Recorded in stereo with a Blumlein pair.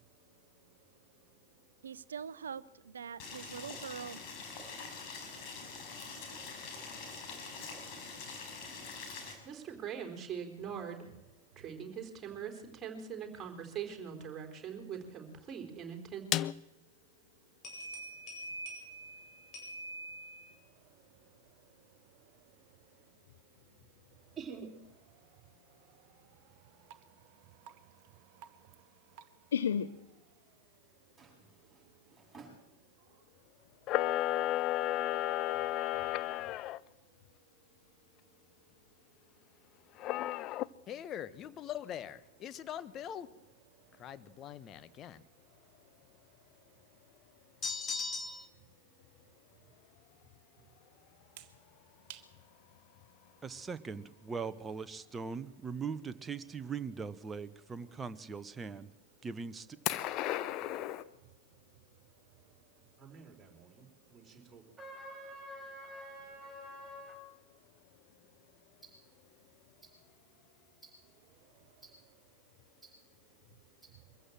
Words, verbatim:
He still hoped that his little girl Mister Graham she ignored, treating his timorous attempts in a conversational direction with complete inattention. Here, you below there. Is it on Bill? Cried the blind man again. A second well-polished stone removed a tasty ringdove leg from Conseil's hand, giving st- Her manner that morning, when she told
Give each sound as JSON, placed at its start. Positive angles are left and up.
{"t": 1.8, "sound": "a woman speaking", "azimuth_deg": -70, "distance_m": 0.7}
{"t": 3.2, "sound": "boiling", "azimuth_deg": 40, "distance_m": 5.0}
{"t": 9.4, "sound": "a woman speaking", "azimuth_deg": -25, "distance_m": 4.0}
{"t": 16.3, "sound": "a snare drum", "azimuth_deg": 35, "distance_m": 0.6}
{"t": 17.6, "sound": "a bell", "azimuth_deg": 30, "distance_m": 8.5}
{"t": 24.4, "sound": "laughter", "azimuth_deg": -20, "distance_m": 4.5}
{"t": 26.9, "sound": "dripping", "azimuth_deg": -45, "distance_m": 1.0}
{"t": 29.5, "sound": "laughter", "azimuth_deg": 65, "distance_m": 0.8}
{"t": 31.2, "sound": "a drawer", "azimuth_deg": -5, "distance_m": 8.0}
{"t": 33.9, "sound": "a camera shutter", "azimuth_deg": 35, "distance_m": 0.5}
{"t": 40.9, "sound": "a man speaking", "azimuth_deg": 30, "distance_m": 1.1}
{"t": 47.6, "sound": "a bell", "azimuth_deg": 25, "distance_m": 1.4}
{"t": 51.4, "sound": "a finger snap", "azimuth_deg": -45, "distance_m": 1.8}
{"t": 53.4, "sound": "a man speaking", "azimuth_deg": -15, "distance_m": 1.0}
{"t": 59.9, "sound": "a gunshot", "azimuth_deg": 40, "distance_m": 0.9}
{"t": 63.0, "sound": "a man speaking", "azimuth_deg": -15, "distance_m": 4.5}
{"t": 64.8, "sound": "a trumpet", "azimuth_deg": -5, "distance_m": 7.5}
{"t": 68.8, "sound": "ticking", "azimuth_deg": 0, "distance_m": 7.0}